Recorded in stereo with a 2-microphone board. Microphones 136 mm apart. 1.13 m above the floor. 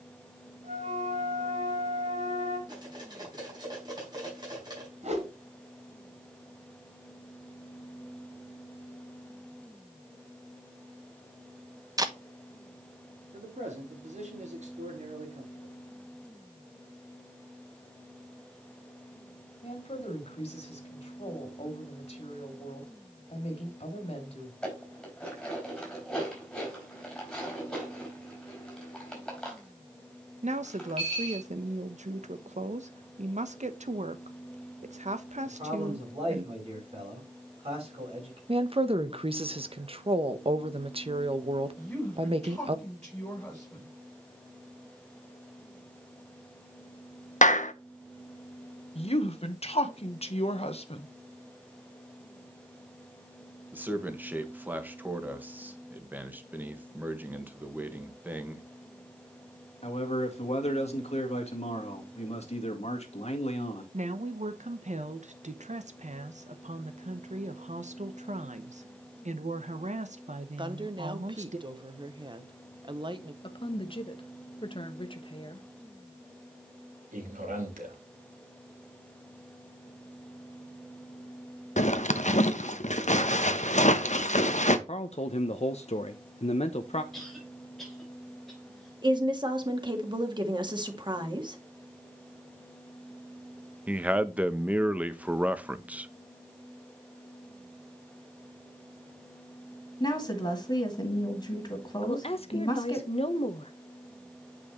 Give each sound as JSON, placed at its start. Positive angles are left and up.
{"t": 0.6, "sound": "a flute", "side_deg": -55, "distance_m": 3.0}
{"t": 2.7, "sound": "cutlery clinking", "side_deg": -30, "distance_m": 5.0}
{"t": 5.0, "sound": "a whoosh", "side_deg": -55, "distance_m": 4.5}
{"t": 12.0, "sound": "tape being pulled", "side_deg": -25, "distance_m": 1.0}
{"t": 13.3, "sound": "a man speaking", "side_deg": -60, "distance_m": 3.5}
{"t": 19.6, "sound": "a woman speaking", "side_deg": 55, "distance_m": 2.5}
{"t": 24.6, "sound": "dishes clattering", "side_deg": 5, "distance_m": 4.5}
{"t": 30.4, "sound": "a woman speaking", "side_deg": -60, "distance_m": 0.9}
{"t": 35.5, "sound": "a man speaking", "side_deg": -45, "distance_m": 5.0}
{"t": 38.5, "sound": "a woman speaking", "side_deg": -45, "distance_m": 0.9}
{"t": 41.8, "sound": "a woman speaking", "side_deg": 5, "distance_m": 4.5}
{"t": 47.4, "sound": "a clap", "side_deg": 65, "distance_m": 0.7}
{"t": 49.0, "sound": "a woman speaking", "side_deg": 50, "distance_m": 1.1}
{"t": 53.7, "sound": "a man speaking", "side_deg": -15, "distance_m": 1.4}
{"t": 59.8, "sound": "a man speaking", "side_deg": 50, "distance_m": 1.9}
{"t": 63.9, "sound": "a woman speaking", "side_deg": -60, "distance_m": 0.8}
{"t": 70.6, "sound": "a woman speaking", "side_deg": -35, "distance_m": 0.9}
{"t": 73.4, "sound": "a woman speaking", "side_deg": 40, "distance_m": 1.1}
{"t": 77.1, "sound": "a man speaking", "side_deg": -75, "distance_m": 3.0}
{"t": 81.8, "sound": "a zipper", "side_deg": 60, "distance_m": 0.8}
{"t": 84.9, "sound": "a man speaking", "side_deg": 50, "distance_m": 0.6}
{"t": 87.1, "sound": "a cough", "side_deg": 0, "distance_m": 5.0}
{"t": 89.0, "sound": "a woman speaking", "side_deg": -35, "distance_m": 1.7}
{"t": 93.9, "sound": "a man speaking", "side_deg": -10, "distance_m": 0.7}
{"t": 100.0, "sound": "a woman speaking", "side_deg": 35, "distance_m": 2.0}
{"t": 102.0, "sound": "a woman speaking", "side_deg": 45, "distance_m": 1.0}